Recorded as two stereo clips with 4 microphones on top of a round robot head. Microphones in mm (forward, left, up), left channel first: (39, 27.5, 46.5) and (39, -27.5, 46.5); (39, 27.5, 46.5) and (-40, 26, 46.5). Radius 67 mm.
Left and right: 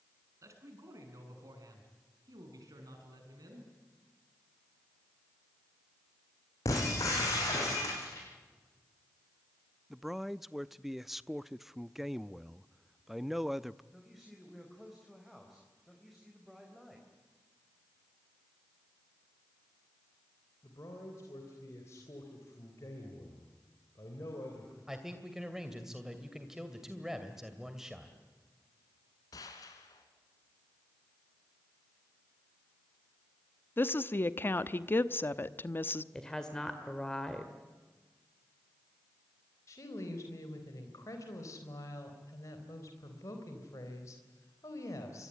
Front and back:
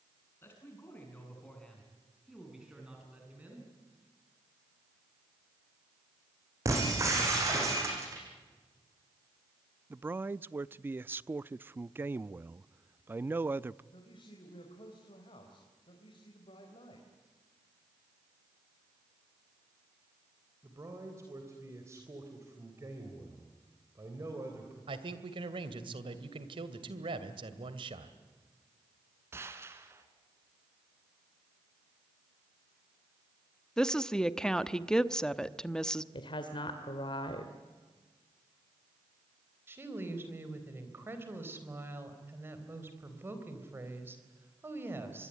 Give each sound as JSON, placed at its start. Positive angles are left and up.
{"t": 0.4, "sound": "a man speaking", "azimuth_deg": -65, "distance_m": 6.5}
{"t": 6.7, "sound": "breaking glass", "azimuth_deg": 130, "distance_m": 7.5}
{"t": 9.9, "sound": "a man speaking", "azimuth_deg": -170, "distance_m": 0.6}
{"t": 13.9, "sound": "a man speaking", "azimuth_deg": 0, "distance_m": 4.0}
{"t": 20.6, "sound": "a man speaking", "azimuth_deg": 130, "distance_m": 3.5}
{"t": 24.9, "sound": "a man speaking", "azimuth_deg": -175, "distance_m": 2.5}
{"t": 29.3, "sound": "a gunshot", "azimuth_deg": 125, "distance_m": 2.0}
{"t": 33.8, "sound": "a woman speaking", "azimuth_deg": 80, "distance_m": 1.0}
{"t": 36.1, "sound": "a woman speaking", "azimuth_deg": 15, "distance_m": 2.0}
{"t": 39.7, "sound": "a woman speaking", "azimuth_deg": 120, "distance_m": 4.0}